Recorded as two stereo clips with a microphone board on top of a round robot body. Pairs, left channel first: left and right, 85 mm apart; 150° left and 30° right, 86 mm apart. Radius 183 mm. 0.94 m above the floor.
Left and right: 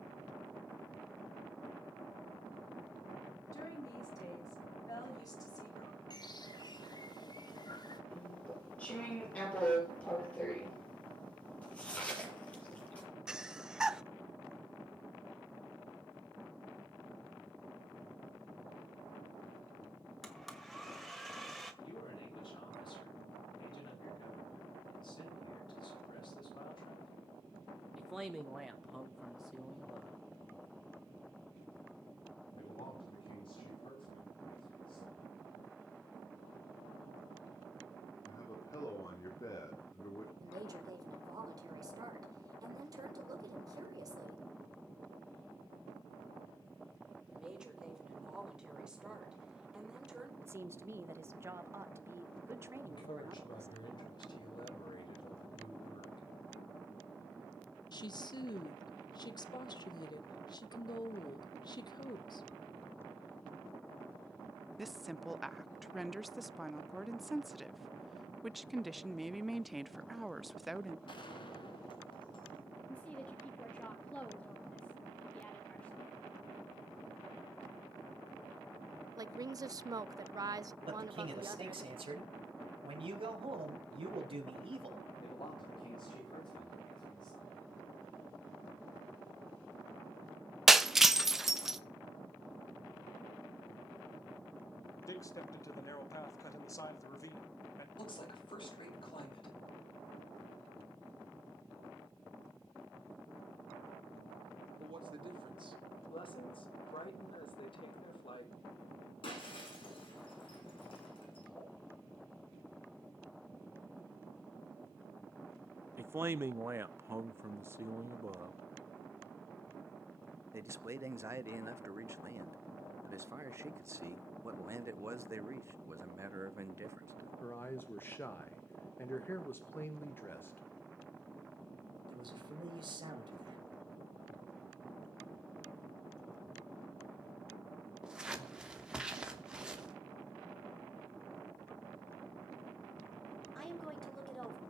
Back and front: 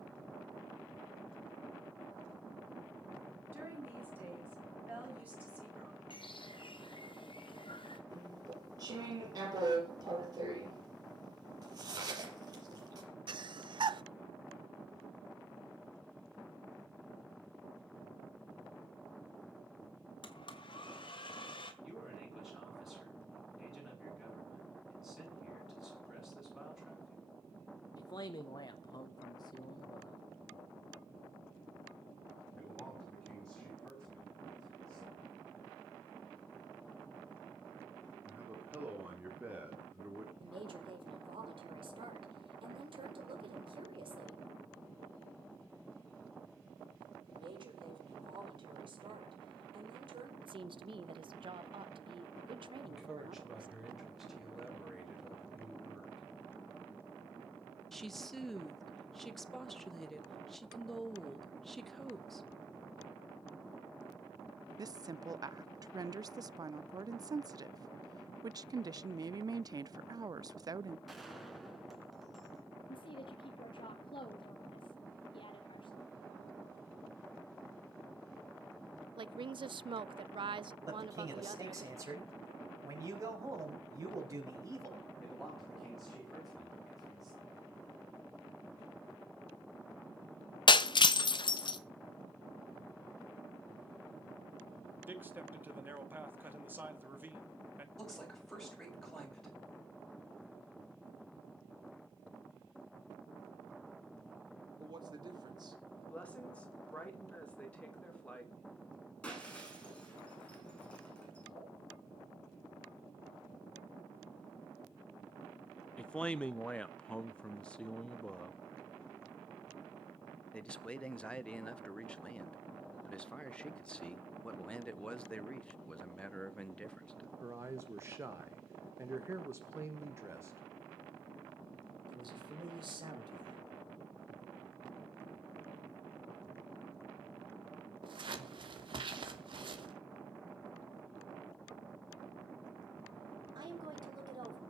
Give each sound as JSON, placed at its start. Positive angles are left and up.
{"t": 3.5, "sound": "a woman speaking", "azimuth_deg": 35, "distance_m": 8.5}
{"t": 6.1, "sound": "a bird", "azimuth_deg": 130, "distance_m": 2.0}
{"t": 8.1, "sound": "chewing", "azimuth_deg": 15, "distance_m": 5.0}
{"t": 13.3, "sound": "breathing", "azimuth_deg": -10, "distance_m": 0.8}
{"t": 20.2, "sound": "a blender", "azimuth_deg": 180, "distance_m": 1.6}
{"t": 21.8, "sound": "a man speaking", "azimuth_deg": 55, "distance_m": 10.0}
{"t": 28.0, "sound": "a man speaking", "azimuth_deg": -175, "distance_m": 1.2}
{"t": 32.5, "sound": "a man speaking", "azimuth_deg": 70, "distance_m": 7.5}
{"t": 38.2, "sound": "a man speaking", "azimuth_deg": 40, "distance_m": 3.0}
{"t": 40.4, "sound": "a woman speaking", "azimuth_deg": -45, "distance_m": 4.5}
{"t": 47.3, "sound": "a woman speaking", "azimuth_deg": -10, "distance_m": 5.5}
{"t": 50.4, "sound": "a woman speaking", "azimuth_deg": -30, "distance_m": 1.6}
{"t": 52.8, "sound": "a man speaking", "azimuth_deg": 55, "distance_m": 5.5}
{"t": 57.9, "sound": "a woman speaking", "azimuth_deg": 65, "distance_m": 1.6}
{"t": 64.8, "sound": "a woman speaking", "azimuth_deg": 0, "distance_m": 0.6}
{"t": 71.1, "sound": "a gunshot", "azimuth_deg": 60, "distance_m": 2.5}
{"t": 72.9, "sound": "a woman speaking", "azimuth_deg": 165, "distance_m": 1.3}
{"t": 79.2, "sound": "a woman speaking", "azimuth_deg": -45, "distance_m": 0.6}
{"t": 80.9, "sound": "a man speaking", "azimuth_deg": -80, "distance_m": 6.0}
{"t": 85.2, "sound": "a man speaking", "azimuth_deg": 60, "distance_m": 8.0}
{"t": 90.7, "sound": "breaking glass", "azimuth_deg": -175, "distance_m": 0.5}
{"t": 95.1, "sound": "a man speaking", "azimuth_deg": 40, "distance_m": 2.0}
{"t": 98.0, "sound": "a woman speaking", "azimuth_deg": 65, "distance_m": 7.5}
{"t": 104.8, "sound": "a man speaking", "azimuth_deg": -65, "distance_m": 3.0}
{"t": 106.1, "sound": "a woman speaking", "azimuth_deg": 75, "distance_m": 3.5}
{"t": 109.2, "sound": "breaking glass", "azimuth_deg": 70, "distance_m": 9.5}
{"t": 111.6, "sound": "a pop", "azimuth_deg": 25, "distance_m": 9.0}
{"t": 116.0, "sound": "a man speaking", "azimuth_deg": -140, "distance_m": 0.6}
{"t": 120.5, "sound": "a man speaking", "azimuth_deg": -135, "distance_m": 1.2}
{"t": 127.4, "sound": "a man speaking", "azimuth_deg": 25, "distance_m": 1.7}
{"t": 132.1, "sound": "a man speaking", "azimuth_deg": -60, "distance_m": 5.5}
{"t": 138.0, "sound": "scissors", "azimuth_deg": -10, "distance_m": 3.0}
{"t": 143.6, "sound": "a woman speaking", "azimuth_deg": 5, "distance_m": 4.0}